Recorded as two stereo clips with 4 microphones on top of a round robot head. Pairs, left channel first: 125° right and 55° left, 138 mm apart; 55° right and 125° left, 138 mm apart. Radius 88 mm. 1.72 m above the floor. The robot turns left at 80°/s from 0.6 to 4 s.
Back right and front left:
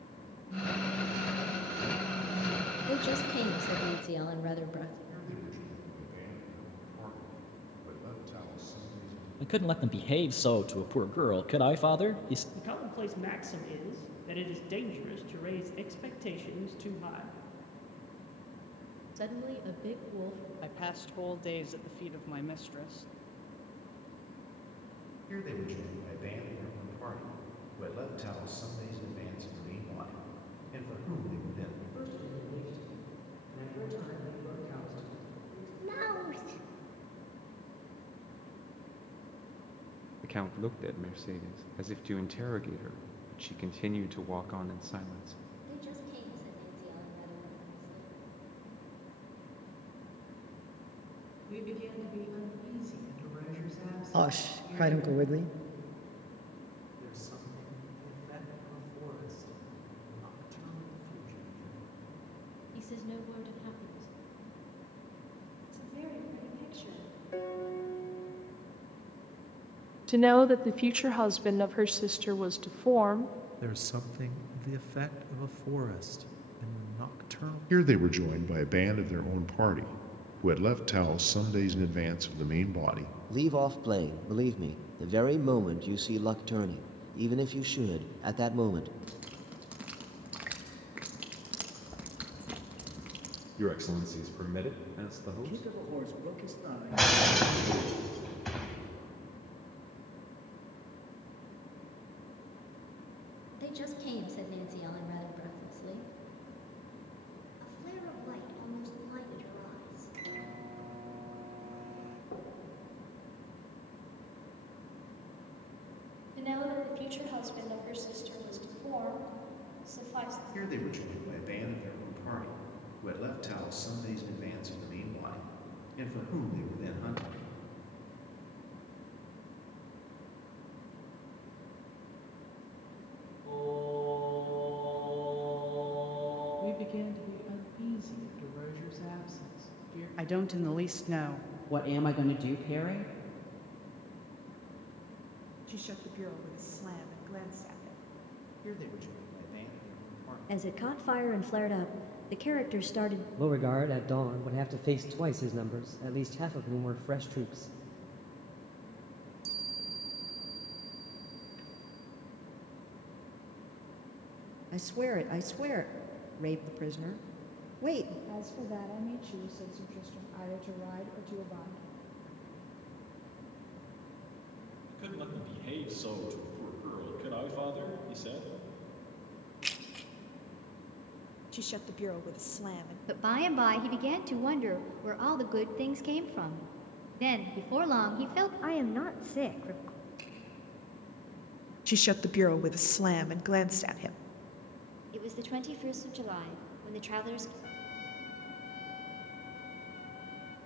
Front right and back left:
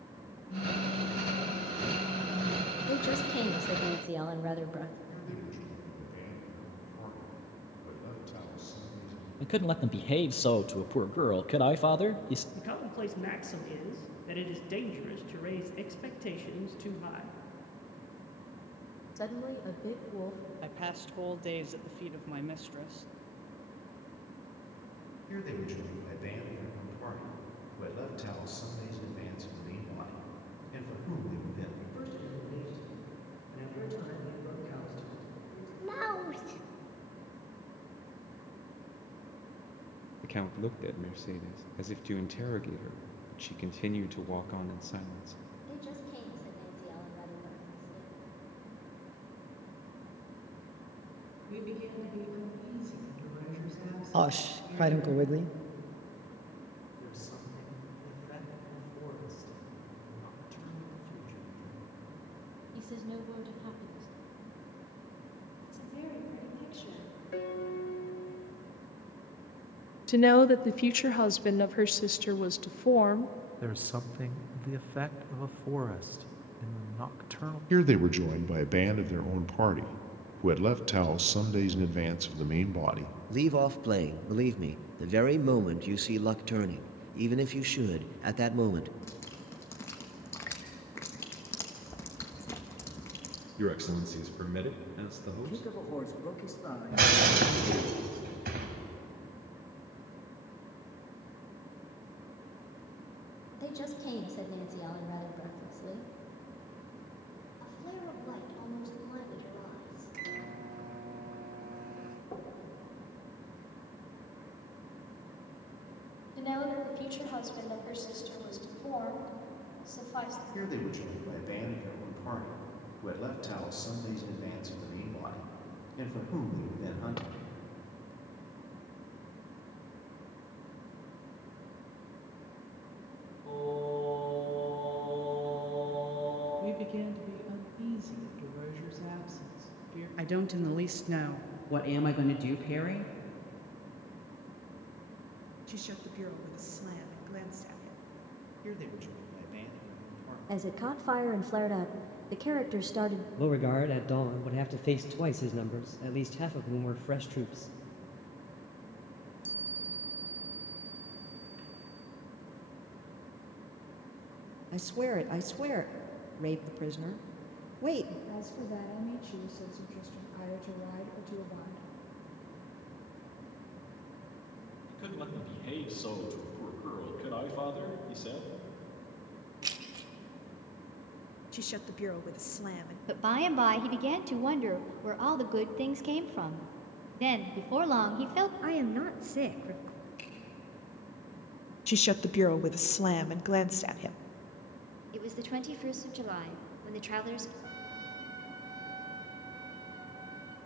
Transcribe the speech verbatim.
It just came, said Nancy Ellen rather breathlessly. I couldn't let them behave so to a poor girl, could I, Father? He's... The commonplace maxim is that it is dangerous to raise expectations too high. Suddenly, a big wolf... I passed whole days at the feet of my mistress. Here they were joined by a band from their own party, who had left Taos some days in advance of the main body, and for whom they were then. First it had been interesting, and after a time they brought cows to them. Mouse! The Count looked at Mercedes as if to interrogate her, but she continued to walk on in silence. They just came, said Nancy Ellen rather breathlessly. We began to become easy after Roger's absence. Hush, cried Uncle Wiggily. There's something in that forest, nocturnal future. He says no word of happiness. It's a very pretty picture. To know that the future husband of her sister was deformed. There's something of the effect of a forest in nocturnal... Here they were joined by a band of their own party, who had left Taos some days in advance of the main body. Leave off playing, believe me, the very moment you see luck turning, even if you should, at that moment. Your Excellency is permitted, asked the host. The kick of a horse broke his thigh. They just came, said Nancy Ellen rather breathlessly. A flare of light almost blinded her eyes. To know that the future husband of her sister was deformed sufficed. Here they were joined by a band of their own party, who had left Taos some days in advance of the main body, and for whom they were then hunting. We began to be uneasy after Roger's absence. Fear... I don't in the least know. What am I going to do, Perry? She shut the bureau with a slam and glanced at it. Here they were joined by a band of their own party. As it caught fire and flared up, the characters started... Beauregard at dawn would have to face twice his numbers, at least half of whom were fresh troops. I swear it, I swear it, raved the prisoner. Wait! As for that I may choose, said Sir Tristram, either to ride or to abide. I couldn't let them behave so to a poor girl, could I, Father? He said. She shut the bureau with a slam and... But by and by he began to wonder where all the good things came from. Then, before long, he felt... I am not sick. She shut the bureau with a slam and glanced at him. It was the twenty-first of July, when the travelers...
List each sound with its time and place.
0.5 s a pop: 30° right, 2.5 m; by 2.8 s 155° left, 2.5 m
2.9 s a woman speaking: 65° right, 1.8 m; by 5.0 s 155° right, 1.8 m
5.1 s a man speaking: 10° right, 9.5 m
9.4 s a man speaking: 90° right, 0.5 m
12.6 s a man speaking: 85° right, 2.5 m
19.2 s a woman speaking: 20° left, 1.3 m
20.6 s a man speaking: straight behind, 0.7 m
25.3 s a man speaking: 50° right, 7 m
31.8 s a man speaking: 65° right, 6.5 m
35.8 s a child speaking: 35° left, 1.2 m
40.2 s a man speaking: 30° right, 0.8 m
45.7 s a woman speaking: 15° left, 3.5 m
51.5 s a woman speaking: 145° left, 8.5 m
54.1 s a man speaking: 85° left, 0.8 m
57.0 s a man speaking: 20° right, 5.5 m
62.7 s a woman speaking: 175° right, 1.9 m
65.6 s a woman speaking: 5° right, 5.5 m
67.3 s a piano: 55° right, 1.0 m
70.1 s a woman speaking: 30° right, 0.5 m
73.6 s a man speaking: 50° left, 1.0 m
77.7 s a man speaking: 85° left, 0.8 m
83.3 s a man speaking: 115° left, 0.7 m
89.0 s dripping: 15° right, 1.0 m
93.6 s a man speaking: 120° left, 1.3 m
95.3 s a man speaking: 20° left, 2.5 m
96.9 s breaking glass: 145° left, 2.5 m
103.6 s a woman speaking: 120° right, 2.5 m
107.6 s a woman speaking: 115° right, 4 m
110.1 s a microwave: 100° left, 1.3 m
112.3 s knocking: 120° right, 4 m
116.4 s a woman speaking: 5° left, 5 m
120.5 s a man speaking: 115° right, 4 m
127.2 s a drawer: 10° right, 1.7 m
133.5 s singing: 100° right, 9 m
136.6 s a woman speaking: 175° left, 3 m
140.2 s a man speaking: 140° left, 1.5 m
141.7 s a woman speaking: 65° right, 1.3 m
145.7 s a woman speaking: 130° left, 3 m
148.6 s a man speaking: 170° left, 2 m
150.5 s a woman speaking: 165° right, 1.1 m
153.4 s a man speaking: 10° right, 0.7 m
159.2 s a chime: 50° left, 2.5 m
164.7 s a woman speaking: 85° left, 0.9 m
168.3 s a woman speaking: 30° right, 1.5 m
174.9 s a man speaking: straight ahead, 3.5 m
179.6 s keys jangling: 145° left, 0.6 m
181.5 s a woman speaking: 75° right, 0.9 m
183.1 s a woman speaking: 85° left, 1.2 m
188.6 s a woman speaking: 150° left, 1.0 m
190.2 s a finger snap: 15° right, 4.5 m
191.9 s a woman speaking: 100° right, 0.6 m
195.1 s a woman speaking: 100° left, 1.4 m
197.6 s a trumpet: 165° right, 1.6 m